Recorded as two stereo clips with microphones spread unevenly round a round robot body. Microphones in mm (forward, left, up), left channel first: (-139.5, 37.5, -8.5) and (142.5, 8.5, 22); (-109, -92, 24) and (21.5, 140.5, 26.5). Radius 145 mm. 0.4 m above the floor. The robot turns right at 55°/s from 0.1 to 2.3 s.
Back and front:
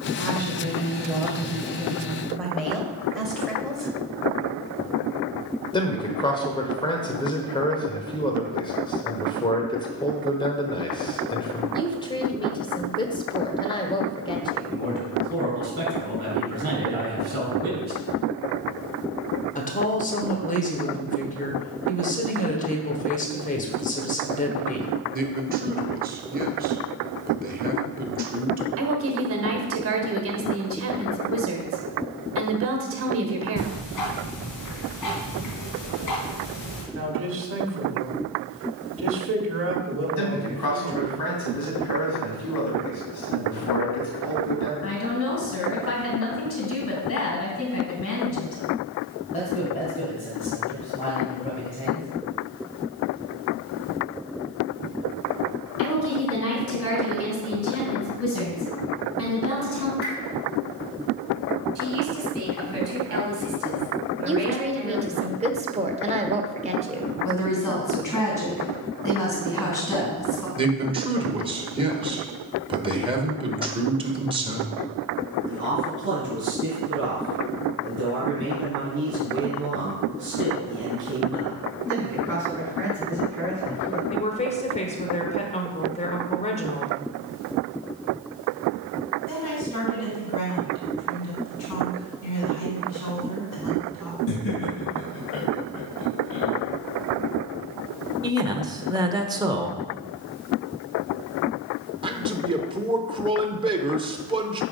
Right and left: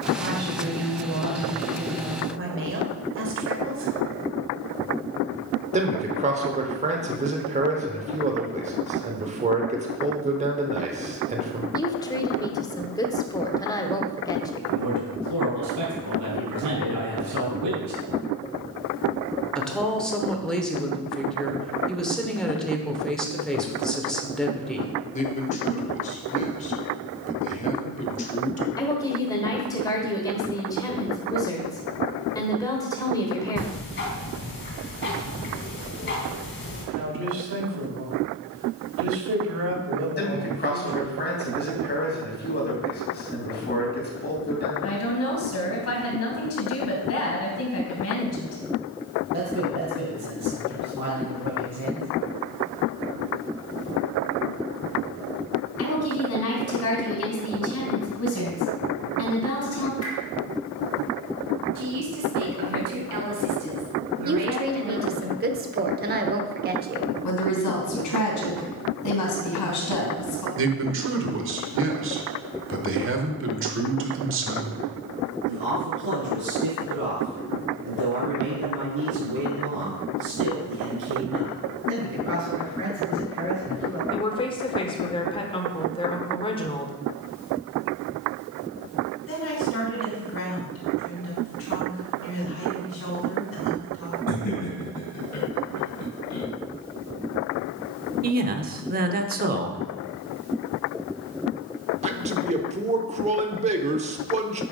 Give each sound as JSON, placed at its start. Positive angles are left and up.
{"t": 0.2, "sound": "a woman speaking", "azimuth_deg": 15, "distance_m": 1.4}
{"t": 2.4, "sound": "a woman speaking", "azimuth_deg": 90, "distance_m": 1.9}
{"t": 5.7, "sound": "a man speaking", "azimuth_deg": 115, "distance_m": 1.0}
{"t": 11.7, "sound": "a woman speaking", "azimuth_deg": -170, "distance_m": 0.9}
{"t": 14.7, "sound": "a man speaking", "azimuth_deg": 50, "distance_m": 4.5}
{"t": 19.6, "sound": "a woman speaking", "azimuth_deg": 155, "distance_m": 1.3}
{"t": 25.1, "sound": "a man speaking", "azimuth_deg": -65, "distance_m": 1.1}
{"t": 28.8, "sound": "a woman speaking", "azimuth_deg": -45, "distance_m": 1.2}
{"t": 33.6, "sound": "ticking", "azimuth_deg": -165, "distance_m": 2.5}
{"t": 36.9, "sound": "a man speaking", "azimuth_deg": 35, "distance_m": 1.7}
{"t": 40.2, "sound": "a man speaking", "azimuth_deg": -170, "distance_m": 2.5}
{"t": 44.8, "sound": "a woman speaking", "azimuth_deg": -145, "distance_m": 3.0}
{"t": 49.3, "sound": "a man speaking", "azimuth_deg": 110, "distance_m": 2.0}
{"t": 55.8, "sound": "a woman speaking", "azimuth_deg": -145, "distance_m": 3.5}
{"t": 60.0, "sound": "a whoosh", "azimuth_deg": -150, "distance_m": 3.0}
{"t": 61.8, "sound": "a woman speaking", "azimuth_deg": 45, "distance_m": 4.0}
{"t": 64.2, "sound": "a woman speaking", "azimuth_deg": 55, "distance_m": 1.0}
{"t": 67.2, "sound": "a woman speaking", "azimuth_deg": -105, "distance_m": 3.0}
{"t": 70.6, "sound": "a man speaking", "azimuth_deg": 65, "distance_m": 1.3}
{"t": 75.5, "sound": "a man speaking", "azimuth_deg": 40, "distance_m": 4.5}
{"t": 81.9, "sound": "a man speaking", "azimuth_deg": 90, "distance_m": 4.5}
{"t": 84.1, "sound": "a woman speaking", "azimuth_deg": -165, "distance_m": 1.2}
{"t": 89.3, "sound": "a woman speaking", "azimuth_deg": -155, "distance_m": 4.0}
{"t": 94.3, "sound": "laughter", "azimuth_deg": -145, "distance_m": 3.5}
{"t": 98.2, "sound": "a man speaking", "azimuth_deg": 70, "distance_m": 0.8}
{"t": 102.0, "sound": "a man speaking", "azimuth_deg": 55, "distance_m": 0.8}